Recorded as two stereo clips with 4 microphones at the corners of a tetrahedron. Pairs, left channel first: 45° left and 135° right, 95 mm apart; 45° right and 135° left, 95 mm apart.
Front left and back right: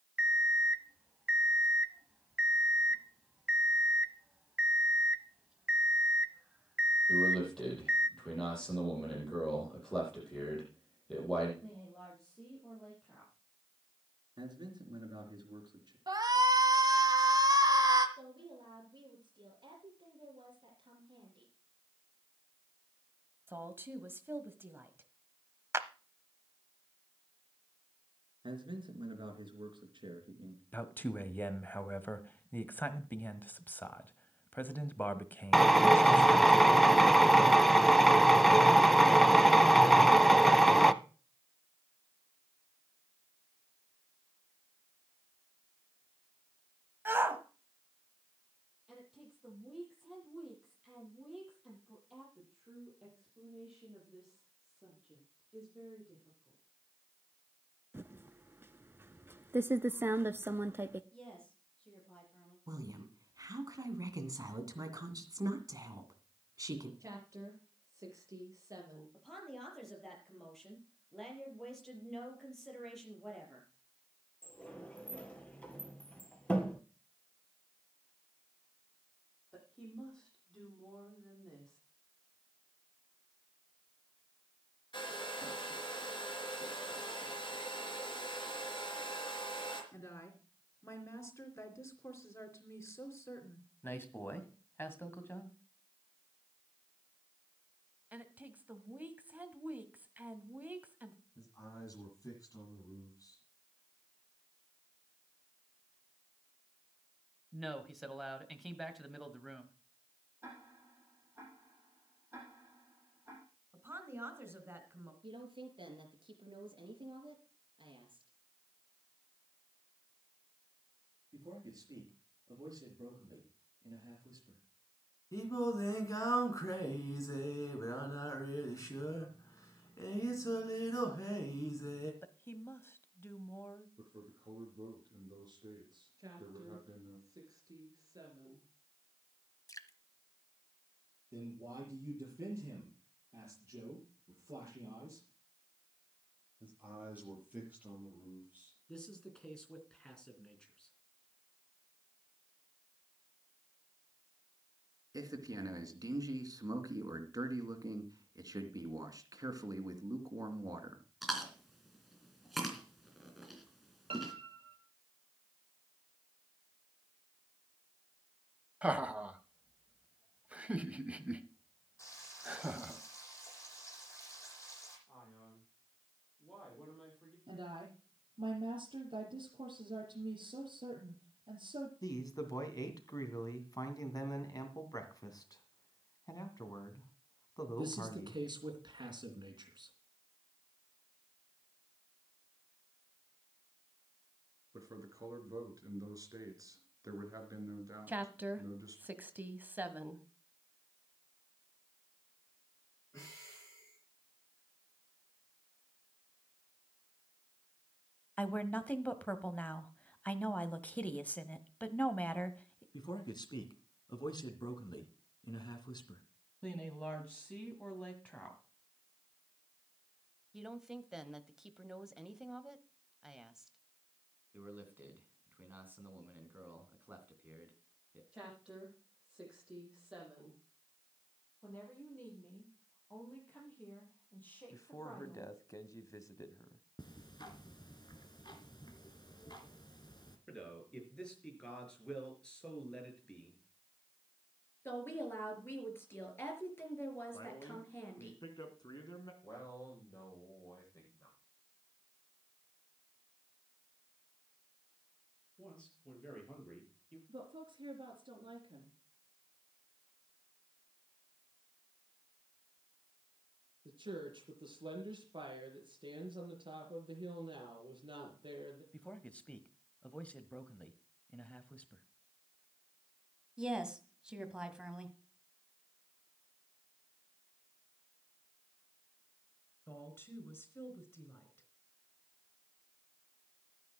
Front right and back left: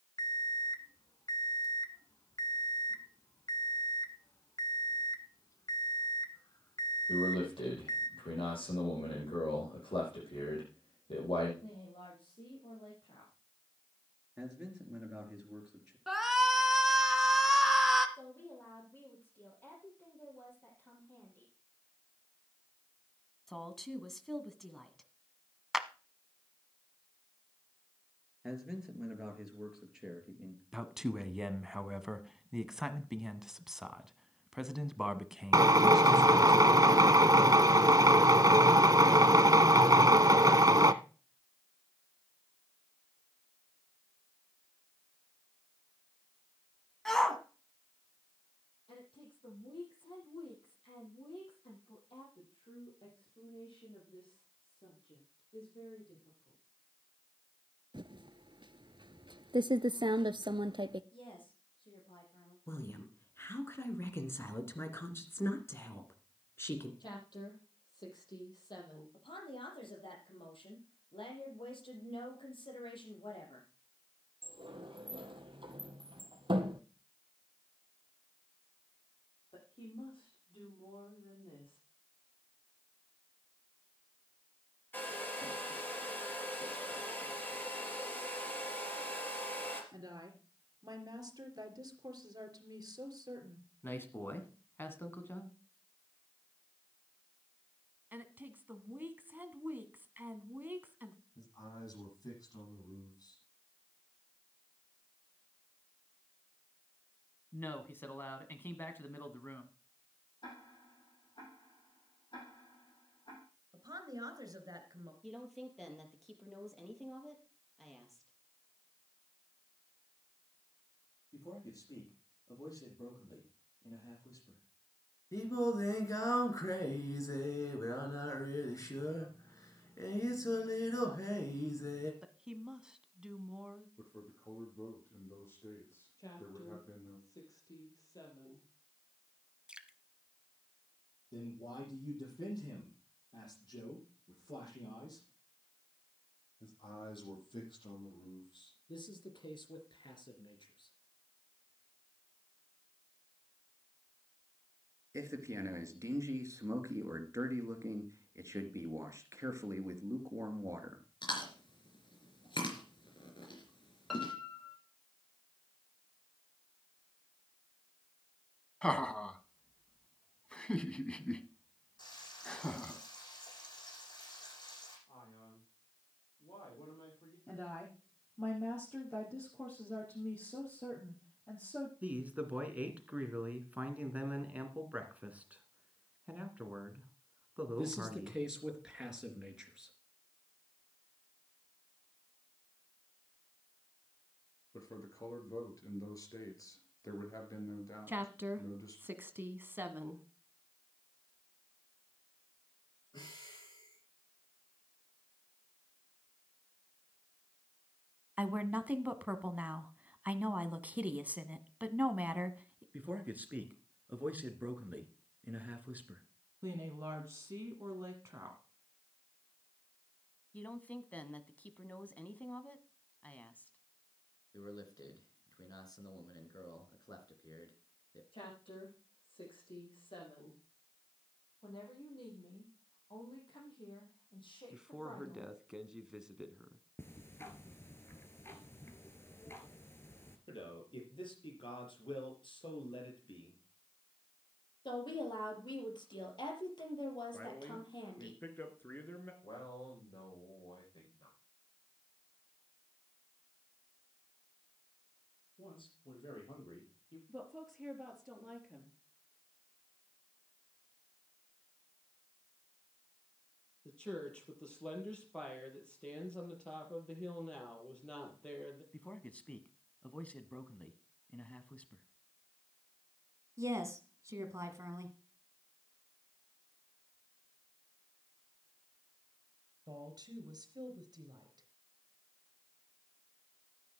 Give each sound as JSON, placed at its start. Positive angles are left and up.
{"t": 0.2, "sound": "an alarm clock", "azimuth_deg": -65, "distance_m": 0.8}
{"t": 7.1, "sound": "a man speaking", "azimuth_deg": -40, "distance_m": 9.0}
{"t": 11.6, "sound": "a woman speaking", "azimuth_deg": -40, "distance_m": 6.0}
{"t": 14.4, "sound": "a man speaking", "azimuth_deg": -145, "distance_m": 3.5}
{"t": 16.1, "sound": "a shout", "azimuth_deg": -140, "distance_m": 2.0}
{"t": 18.2, "sound": "a woman speaking", "azimuth_deg": -110, "distance_m": 5.0}
{"t": 23.5, "sound": "a woman speaking", "azimuth_deg": -130, "distance_m": 1.5}
{"t": 25.7, "sound": "a clap", "azimuth_deg": -145, "distance_m": 0.8}
{"t": 28.4, "sound": "a man speaking", "azimuth_deg": -140, "distance_m": 3.5}
{"t": 30.7, "sound": "a man speaking", "azimuth_deg": 60, "distance_m": 1.0}
{"t": 35.5, "sound": "a drill", "azimuth_deg": 130, "distance_m": 0.7}
{"t": 47.0, "sound": "a shout", "azimuth_deg": -125, "distance_m": 1.4}
{"t": 48.9, "sound": "a woman speaking", "azimuth_deg": -50, "distance_m": 9.0}
{"t": 52.4, "sound": "a woman speaking", "azimuth_deg": -55, "distance_m": 6.5}
{"t": 57.9, "sound": "typing on a keyboard", "azimuth_deg": 160, "distance_m": 0.5}
{"t": 61.1, "sound": "a woman speaking", "azimuth_deg": -35, "distance_m": 6.5}
{"t": 62.7, "sound": "a woman speaking", "azimuth_deg": -100, "distance_m": 2.5}
{"t": 67.0, "sound": "a woman speaking", "azimuth_deg": -80, "distance_m": 6.0}
{"t": 69.1, "sound": "a woman speaking", "azimuth_deg": -40, "distance_m": 5.0}
{"t": 74.4, "sound": "a sliding door", "azimuth_deg": 120, "distance_m": 1.6}
{"t": 79.5, "sound": "a woman speaking", "azimuth_deg": -40, "distance_m": 9.5}
{"t": 84.9, "sound": "a hair dryer", "azimuth_deg": 20, "distance_m": 4.0}
{"t": 89.9, "sound": "a woman speaking", "azimuth_deg": 95, "distance_m": 3.5}
{"t": 93.8, "sound": "a man speaking", "azimuth_deg": 0, "distance_m": 1.9}
{"t": 98.1, "sound": "a woman speaking", "azimuth_deg": 175, "distance_m": 1.6}
{"t": 101.3, "sound": "a man speaking", "azimuth_deg": -5, "distance_m": 8.5}
{"t": 107.5, "sound": "a man speaking", "azimuth_deg": -50, "distance_m": 1.4}
{"t": 110.4, "sound": "ticking", "azimuth_deg": -70, "distance_m": 7.5}
{"t": 113.7, "sound": "a woman speaking", "azimuth_deg": 165, "distance_m": 2.5}
{"t": 115.2, "sound": "a woman speaking", "azimuth_deg": -135, "distance_m": 4.0}
{"t": 121.3, "sound": "a man speaking", "azimuth_deg": -90, "distance_m": 6.0}
{"t": 125.3, "sound": "singing", "azimuth_deg": 0, "distance_m": 3.0}
{"t": 132.2, "sound": "a woman speaking", "azimuth_deg": 65, "distance_m": 1.1}
{"t": 134.0, "sound": "a man speaking", "azimuth_deg": -100, "distance_m": 4.0}
{"t": 136.2, "sound": "a woman speaking", "azimuth_deg": -90, "distance_m": 3.5}
{"t": 139.7, "sound": "dripping", "azimuth_deg": 60, "distance_m": 0.8}
{"t": 141.3, "sound": "a man speaking", "azimuth_deg": -75, "distance_m": 6.5}
{"t": 146.6, "sound": "a man speaking", "azimuth_deg": -65, "distance_m": 6.5}
{"t": 148.9, "sound": "a man speaking", "azimuth_deg": -35, "distance_m": 3.0}
{"t": 155.1, "sound": "a man speaking", "azimuth_deg": -175, "distance_m": 2.5}
{"t": 161.2, "sound": "chewing", "azimuth_deg": -45, "distance_m": 3.0}
{"t": 164.1, "sound": "a piano", "azimuth_deg": -135, "distance_m": 1.9}
{"t": 168.8, "sound": "laughter", "azimuth_deg": -100, "distance_m": 1.0}
{"t": 172.0, "sound": "frying", "azimuth_deg": -15, "distance_m": 10.0}
{"t": 175.1, "sound": "a man speaking", "azimuth_deg": -40, "distance_m": 8.5}
{"t": 177.5, "sound": "a woman speaking", "azimuth_deg": -115, "distance_m": 4.5}
{"t": 182.0, "sound": "a man speaking", "azimuth_deg": 70, "distance_m": 2.5}
{"t": 187.8, "sound": "a man speaking", "azimuth_deg": -145, "distance_m": 3.5}
{"t": 194.7, "sound": "a man speaking", "azimuth_deg": -90, "distance_m": 3.5}
{"t": 198.1, "sound": "a woman speaking", "azimuth_deg": 175, "distance_m": 1.2}
{"t": 203.1, "sound": "breathing", "azimuth_deg": -15, "distance_m": 9.0}
{"t": 208.4, "sound": "a woman speaking", "azimuth_deg": 95, "distance_m": 1.0}
{"t": 212.9, "sound": "a man speaking", "azimuth_deg": 65, "distance_m": 2.0}
{"t": 216.6, "sound": "a woman speaking", "azimuth_deg": 110, "distance_m": 1.7}
{"t": 220.5, "sound": "a woman speaking", "azimuth_deg": -65, "distance_m": 1.0}
{"t": 224.5, "sound": "a man speaking", "azimuth_deg": -70, "distance_m": 3.0}
{"t": 228.3, "sound": "a woman speaking", "azimuth_deg": -55, "distance_m": 9.5}
{"t": 231.6, "sound": "a woman speaking", "azimuth_deg": -25, "distance_m": 6.0}
{"t": 234.7, "sound": "a man speaking", "azimuth_deg": 55, "distance_m": 1.2}
{"t": 237.0, "sound": "ticking", "azimuth_deg": 15, "distance_m": 1.9}
{"t": 240.5, "sound": "a man speaking", "azimuth_deg": -35, "distance_m": 5.0}
{"t": 244.8, "sound": "a woman speaking", "azimuth_deg": -20, "distance_m": 4.5}
{"t": 247.3, "sound": "a man speaking", "azimuth_deg": 20, "distance_m": 2.5}
{"t": 249.4, "sound": "a man speaking", "azimuth_deg": -10, "distance_m": 9.5}
{"t": 255.6, "sound": "a man speaking", "azimuth_deg": -35, "distance_m": 6.0}
{"t": 257.3, "sound": "a woman speaking", "azimuth_deg": -140, "distance_m": 4.0}
{"t": 263.9, "sound": "a woman speaking", "azimuth_deg": -125, "distance_m": 5.0}
{"t": 268.9, "sound": "a man speaking", "azimuth_deg": 0, "distance_m": 1.0}
{"t": 273.6, "sound": "a woman speaking", "azimuth_deg": 150, "distance_m": 1.5}
{"t": 279.9, "sound": "a woman speaking", "azimuth_deg": 100, "distance_m": 3.5}